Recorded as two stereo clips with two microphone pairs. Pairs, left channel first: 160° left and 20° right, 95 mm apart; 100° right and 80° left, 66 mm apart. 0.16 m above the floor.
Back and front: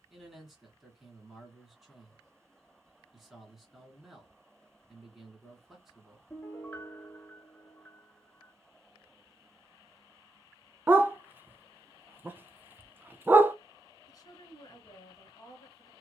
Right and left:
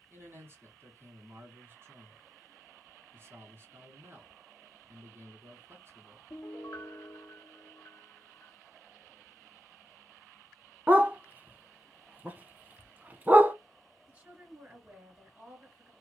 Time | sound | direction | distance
0.1 | a man speaking | 70° left | 2 m
6.3 | a piano | 135° right | 0.6 m
10.9 | a dog barking | 40° left | 0.5 m
14.1 | a woman speaking | 135° left | 2 m